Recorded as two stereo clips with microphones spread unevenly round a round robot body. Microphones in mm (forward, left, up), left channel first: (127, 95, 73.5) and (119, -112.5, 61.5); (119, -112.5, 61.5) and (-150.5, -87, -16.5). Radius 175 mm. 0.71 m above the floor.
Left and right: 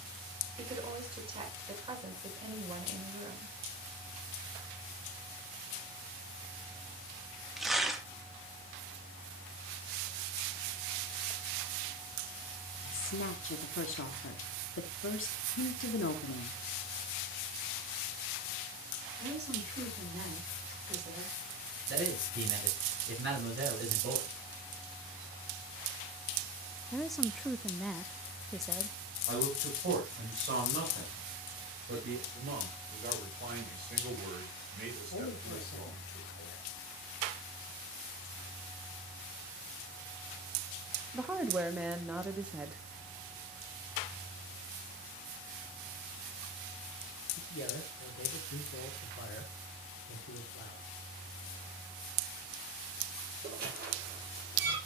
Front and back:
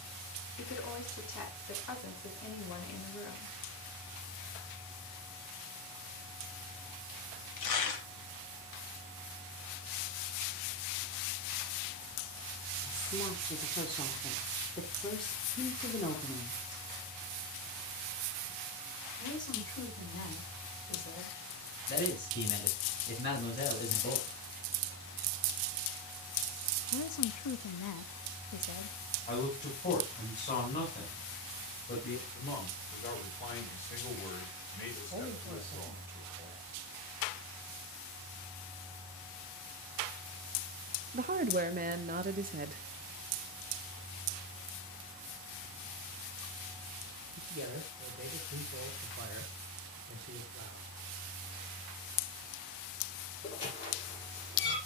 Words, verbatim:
You could always detect the presence of anyone in the room. Snapped at the first offer, the first hint of an opening. There is some truth in that, is there? That is, he amended, if Mademoiselle isn't bold. There is some truth in that, he said. I looked to port and saw nothing. But the monk, without replying a single word, made a step to his throne. The hardware man nodded his head. Together, they laid the three bowls of fire into a flower.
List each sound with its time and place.
0.6 s a woman speaking: 30° right, 8 m
7.6 s tearing paper: 5° right, 1.9 m
12.8 s a woman speaking: 75° left, 1.5 m
19.2 s a woman speaking: 55° right, 6.5 m
21.9 s a man speaking: 60° right, 7.5 m
26.9 s a woman speaking: 5° right, 0.8 m
29.3 s a man speaking: 60° right, 6.5 m
32.3 s a man speaking: 55° right, 5 m
35.1 s a man speaking: 95° left, 3 m
41.1 s a woman speaking: 175° right, 0.8 m
47.4 s a man speaking: 115° left, 1.9 m
53.4 s a squeak: 50° right, 8 m